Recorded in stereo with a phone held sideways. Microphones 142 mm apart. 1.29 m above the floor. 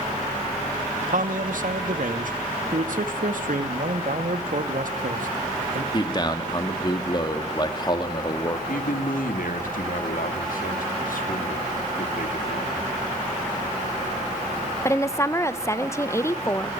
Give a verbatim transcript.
Upon the other side of the range, he would search for a stream running downward toward the west coast. Deep down on the blue globe, like hollow metal work. Even millionaires do not allow themselves to swim if they can. But in the summer of seventeen eighty-four,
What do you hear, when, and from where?
1.0 s a man speaking: 70° right (ahead or behind), 2.5 m
5.9 s a man speaking: 30° left (ahead or behind), 3 m
8.7 s a man speaking: 75° left (ahead or behind), 3 m
14.8 s a woman speaking: 20° left (ahead or behind), 1.2 m